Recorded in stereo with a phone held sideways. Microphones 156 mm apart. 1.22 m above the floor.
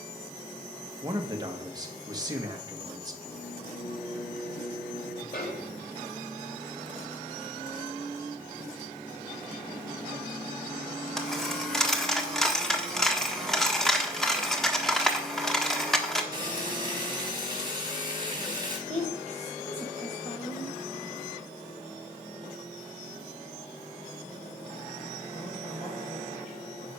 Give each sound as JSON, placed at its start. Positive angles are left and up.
{"t": 1.0, "sound": "a man speaking", "side_deg": -25, "distance_m": 1.8}
{"t": 3.2, "sound": "a microwave", "side_deg": 85, "distance_m": 1.6}
{"t": 5.3, "sound": "a snare drum", "side_deg": 75, "distance_m": 2.0}
{"t": 11.2, "sound": "a dropped coin", "side_deg": 5, "distance_m": 1.4}
{"t": 16.3, "sound": "frying", "side_deg": -30, "distance_m": 3.0}
{"t": 18.9, "sound": "a woman speaking", "side_deg": 45, "distance_m": 1.3}
{"t": 25.3, "sound": "a man speaking", "side_deg": 60, "distance_m": 6.0}